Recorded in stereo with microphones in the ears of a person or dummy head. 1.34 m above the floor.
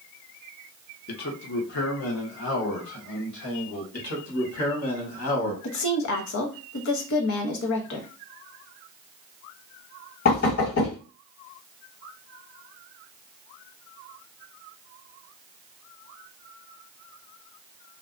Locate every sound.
1.1 s a man speaking: 55° left (ahead or behind), 0.7 m; by 3.8 s 70° left (ahead or behind), 1.7 m
3.9 s a man speaking: 75° left (ahead or behind), 1.5 m
5.6 s a woman speaking: 65° left (ahead or behind), 0.7 m
10.2 s knocking: 65° left (ahead or behind), 1.8 m